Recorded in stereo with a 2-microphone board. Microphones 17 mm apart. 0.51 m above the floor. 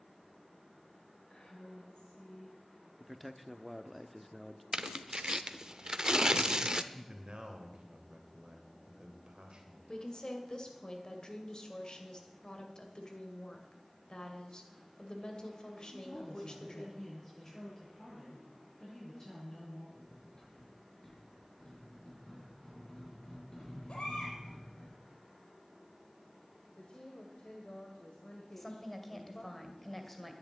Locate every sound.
1.3 s a woman speaking: 75° left (ahead or behind), 4 m
3.0 s a man speaking: centre (ahead or behind), 0.7 m
4.7 s tearing paper: 45° right (ahead or behind), 0.8 m
6.9 s a man speaking: 55° right (ahead or behind), 2.5 m
9.9 s a woman speaking: 45° left (ahead or behind), 2.5 m
15.9 s a woman speaking: 20° left (ahead or behind), 8.5 m
19.9 s cutlery clinking: 25° left (ahead or behind), 6 m
23.9 s a baby crying: 80° left, 5 m
26.8 s a woman speaking: 60° left (ahead or behind), 1.8 m
28.6 s a woman speaking: 15° left (ahead or behind), 2.5 m